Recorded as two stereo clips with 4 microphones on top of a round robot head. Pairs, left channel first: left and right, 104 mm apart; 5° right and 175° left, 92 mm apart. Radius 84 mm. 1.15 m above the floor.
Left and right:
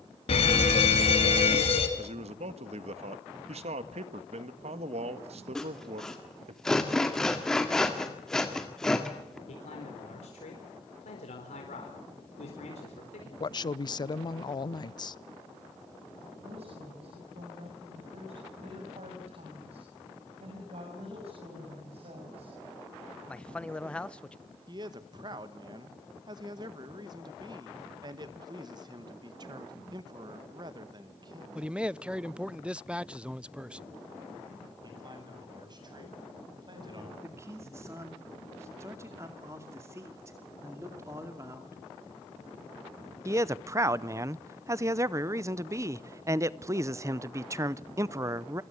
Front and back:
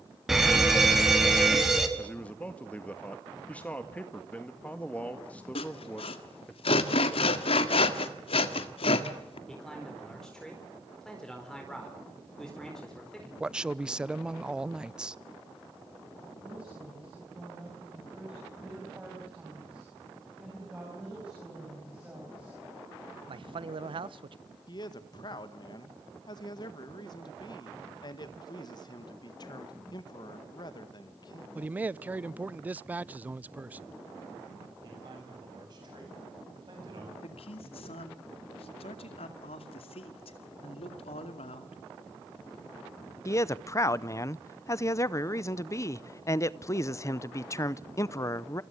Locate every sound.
0.3 s a fire alarm: 90° left, 4.5 m
2.0 s a man speaking: 80° right, 1.7 m
5.5 s sawing: 5° left, 1.7 m
9.5 s a man speaking: 80° left, 4.5 m
13.4 s a woman speaking: 100° left, 0.8 m
16.4 s a woman speaking: 105° right, 6 m
23.3 s a man speaking: 170° left, 0.9 m
24.7 s a man speaking: 45° right, 1.7 m
31.6 s a man speaking: 150° right, 0.5 m
34.8 s a man speaking: 135° right, 8.5 m
37.2 s a man speaking: 20° right, 2.5 m
43.2 s a man speaking: 45° right, 0.7 m